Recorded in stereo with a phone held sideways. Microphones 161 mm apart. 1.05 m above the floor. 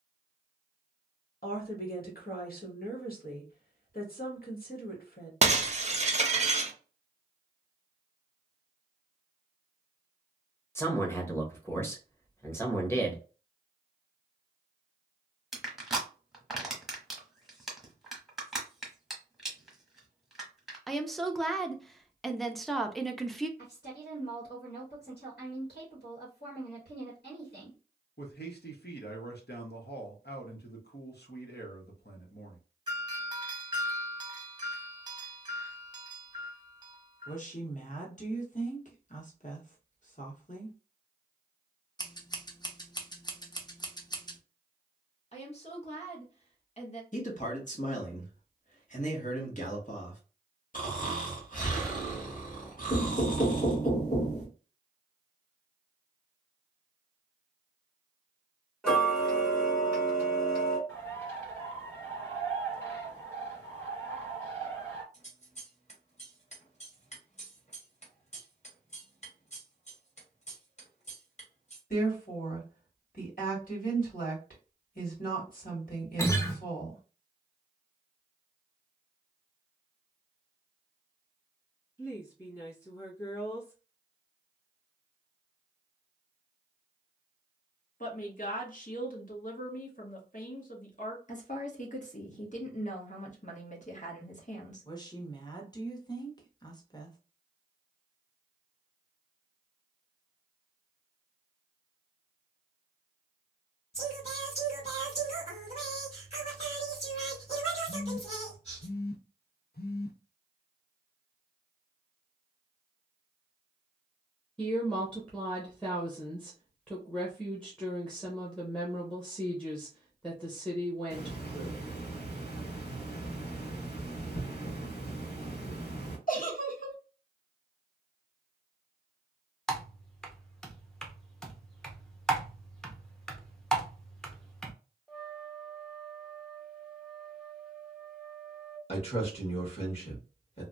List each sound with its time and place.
1.4 s a woman speaking: 60° left (ahead or behind), 1.3 m
5.4 s breaking glass: 40° right (ahead or behind), 0.5 m
10.8 s a man speaking: 15° left (ahead or behind), 1.0 m
15.5 s crushing: centre (ahead or behind), 1.1 m
20.9 s a woman speaking: centre (ahead or behind), 0.5 m
23.6 s a woman speaking: 60° left (ahead or behind), 1.4 m
28.2 s a man speaking: 75° left (ahead or behind), 0.9 m
32.9 s a doorbell: 25° right (ahead or behind), 0.9 m
37.3 s a woman speaking: 45° left (ahead or behind), 0.9 m
42.0 s scissors: 25° left (ahead or behind), 0.6 m
45.3 s a woman speaking: 40° left (ahead or behind), 1.3 m
47.1 s a man speaking: 45° left (ahead or behind), 1.2 m
50.7 s snoring: 50° left (ahead or behind), 1.2 m
52.9 s knocking: 40° left (ahead or behind), 1.2 m
58.8 s ticking: 5° left (ahead or behind), 1.3 m
60.9 s a bird: 15° left (ahead or behind), 2 m
65.1 s scissors: 40° left (ahead or behind), 1.2 m
71.9 s a woman speaking: 55° left (ahead or behind), 2 m
76.2 s a guitar: 15° left (ahead or behind), 0.7 m
82.0 s a woman speaking: 20° left (ahead or behind), 1.5 m
88.0 s a woman speaking: 50° left (ahead or behind), 1.1 m
91.3 s a woman speaking: 45° left (ahead or behind), 1.1 m
94.8 s a woman speaking: 25° left (ahead or behind), 0.8 m
103.9 s singing: 40° left (ahead or behind), 1.7 m
107.9 s a phone buzzing: 65° left (ahead or behind), 0.5 m
114.6 s a woman speaking: 5° left (ahead or behind), 0.9 m
121.1 s a hiss: 70° left (ahead or behind), 1.6 m
126.3 s a giggle: 55° left (ahead or behind), 0.8 m
129.7 s typing on a keyboard: 5° left (ahead or behind), 0.7 m
135.1 s a flute: centre (ahead or behind), 0.6 m
138.9 s a man speaking: 35° left (ahead or behind), 1.6 m